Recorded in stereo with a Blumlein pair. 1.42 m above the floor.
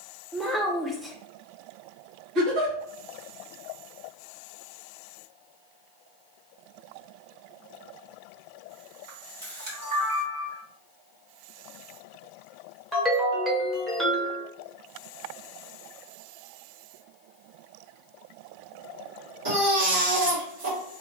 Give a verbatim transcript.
Maus.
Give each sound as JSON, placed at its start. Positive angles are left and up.
{"t": 0.3, "sound": "a child speaking", "azimuth_deg": -5, "distance_m": 0.7}
{"t": 2.4, "sound": "a giggle", "azimuth_deg": -35, "distance_m": 1.2}
{"t": 9.1, "sound": "a camera shutter", "azimuth_deg": -45, "distance_m": 1.4}
{"t": 12.9, "sound": "a ringtone", "azimuth_deg": -10, "distance_m": 1.0}
{"t": 19.4, "sound": "a baby crying", "azimuth_deg": -55, "distance_m": 1.5}